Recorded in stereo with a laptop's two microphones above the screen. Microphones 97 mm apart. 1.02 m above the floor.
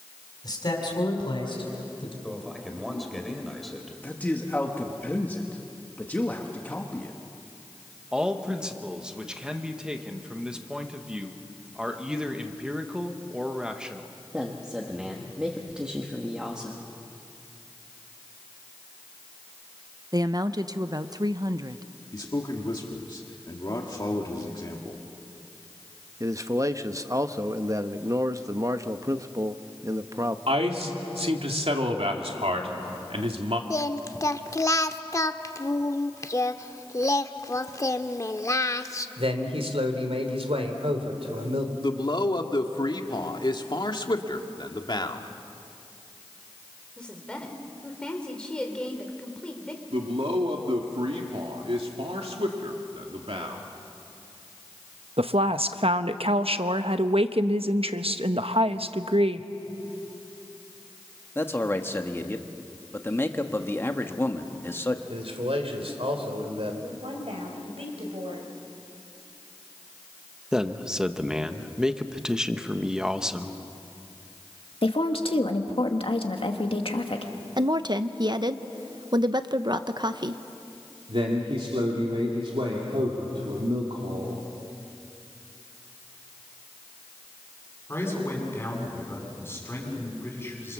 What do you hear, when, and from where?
0.4 s a man speaking: 45° left (ahead or behind), 4 m; by 2.1 s 65° left (ahead or behind), 5 m
2.2 s a man speaking: centre (ahead or behind), 3.5 m
4.0 s a man speaking: 15° left (ahead or behind), 1.1 m
8.1 s a man speaking: 10° right (ahead or behind), 1.2 m
14.3 s a man speaking: 10° right (ahead or behind), 1.4 m
20.1 s a woman speaking: 40° right (ahead or behind), 0.6 m
22.1 s a man speaking: 45° left (ahead or behind), 1.8 m
26.2 s a man speaking: 35° right (ahead or behind), 1.0 m
30.5 s a man speaking: 80° right, 2.5 m
33.7 s singing: 35° left (ahead or behind), 0.9 m
39.2 s a man speaking: 80° right, 3 m
41.8 s a man speaking: 50° left (ahead or behind), 1.9 m
47.0 s a woman speaking: 10° left (ahead or behind), 4.5 m
49.9 s a man speaking: 75° right (ahead or behind), 2 m
55.2 s a woman speaking: 75° right (ahead or behind), 0.9 m
61.4 s a man speaking: 25° left (ahead or behind), 1.2 m
65.1 s a man speaking: 80° right, 3.5 m
66.8 s a woman speaking: 85° right, 5.5 m
70.5 s a man speaking: 5° right (ahead or behind), 0.9 m
74.8 s a woman speaking: 70° left (ahead or behind), 1.8 m
77.6 s a woman speaking: 45° right (ahead or behind), 0.8 m
81.1 s a man speaking: 65° right (ahead or behind), 2.5 m
87.9 s a man speaking: 25° left (ahead or behind), 8 m